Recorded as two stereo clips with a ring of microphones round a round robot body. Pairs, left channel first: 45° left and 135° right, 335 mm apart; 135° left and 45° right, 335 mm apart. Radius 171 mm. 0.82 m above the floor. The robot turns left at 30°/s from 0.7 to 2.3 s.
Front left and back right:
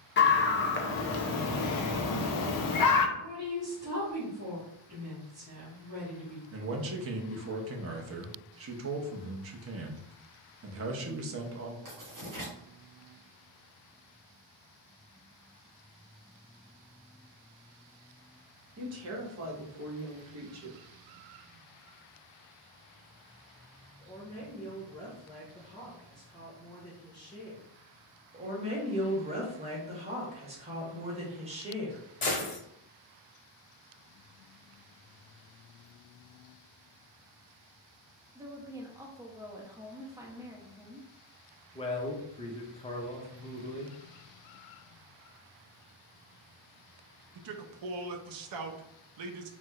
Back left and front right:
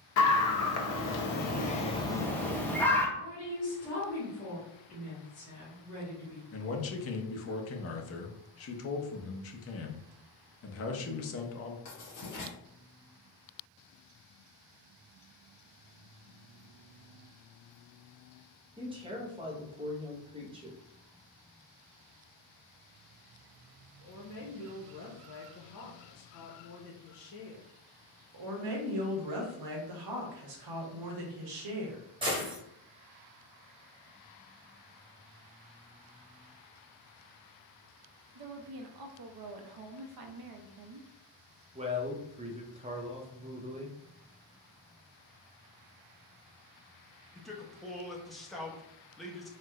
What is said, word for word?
What are you stopping for? Demanded Sam, ready to be. And when she came before King Arthur, she told from whom she came, and how she was sent on. You terrified the poor young creature. Or maybe old Roughleg the Hawk has caught more than his share. Or maybe old Roughleg the Hawk has caught more than his share. There will be an awful row at home if I marry him. Well, greeted Karloff moodily. He took a pull at the stout, laid his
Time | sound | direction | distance
0.2 | a scream | 100° left | 0.7 m
3.2 | a woman speaking | 175° right | 1.8 m
6.5 | a man speaking | straight behind | 0.6 m
11.8 | writing | straight behind | 2.0 m
18.8 | a woman speaking | 115° right | 0.9 m
24.0 | a woman speaking | 120° left | 0.7 m
28.3 | a woman speaking | 65° right | 1.0 m
32.2 | a gunshot | 10° left | 0.6 m
38.4 | a woman speaking | 55° right | 0.6 m
41.8 | a man speaking | straight ahead | 0.6 m
47.4 | a man speaking | 135° right | 0.6 m